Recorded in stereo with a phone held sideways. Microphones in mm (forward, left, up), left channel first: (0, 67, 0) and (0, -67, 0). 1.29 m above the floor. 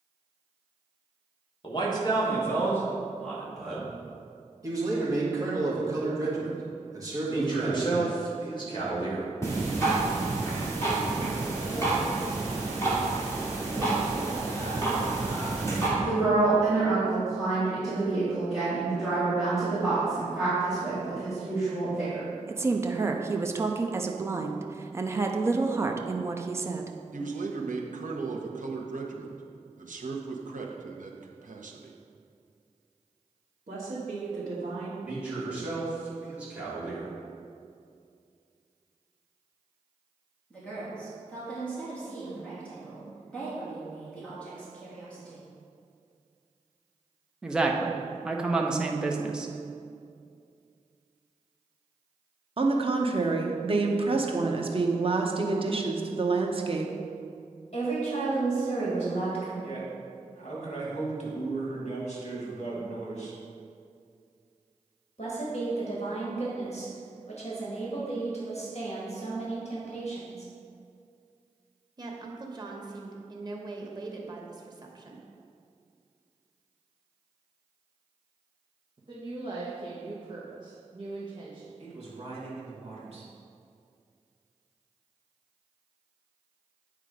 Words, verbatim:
A white stallion, fellas. Spotted, bud. He was later made colonel of a colored regiment and served Nature himself, his cavalier. The girl and her uncle climbed into the vehicle again, and the driver mounted the box and cracked his whip with his usual vigor. It seemed to her he was talking as a blind, and had little heart in what he said. He was later made colonel of a colored regiment, and served with credit in that capacity. Blessed be the divine Nature herself, his cavalier. The girls felt that instead of seeing the rectangle, they were merely the objects of curiosity. Exactly. I come on the same business. On the contrary, they impressed one as being lasting additions to the landscape. Every child in Surrey was allowed to come. Yet, how can I hope to lure her downstairs without a noise? Blessed be the divine goodness, which has enabled thee to withstand so many temptations. Yet Uncle John seemed in no way elated by this reception. The new life gave new purpose, new intention. It was writhing in the waters.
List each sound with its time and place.
1.6 s a man speaking: 40° left (ahead or behind), 1.3 m; by 3.9 s centre (ahead or behind), 2.5 m
4.6 s a man speaking: 25° right (ahead or behind), 1.9 m
7.3 s a man speaking: 35° left (ahead or behind), 2 m
9.4 s ticking: 20° left (ahead or behind), 2.0 m
16.0 s a woman speaking: 5° right (ahead or behind), 2 m
22.5 s a woman speaking: 20° right (ahead or behind), 0.5 m
27.1 s a man speaking: 80° right, 1.0 m
33.7 s a woman speaking: 85° right, 1.3 m
35.0 s a man speaking: 10° right (ahead or behind), 2.5 m
40.5 s a woman speaking: 10° left (ahead or behind), 2.5 m
47.4 s a woman speaking: 5° right (ahead or behind), 0.7 m
52.6 s a woman speaking: 45° right (ahead or behind), 0.7 m
57.7 s a woman speaking: 50° left (ahead or behind), 2 m
59.6 s a man speaking: 55° left (ahead or behind), 1.8 m
65.2 s a woman speaking: 55° left (ahead or behind), 1.6 m
72.0 s a woman speaking: 30° right (ahead or behind), 1.1 m
79.0 s a woman speaking: 35° right (ahead or behind), 1.0 m
81.8 s a man speaking: 50° right (ahead or behind), 2 m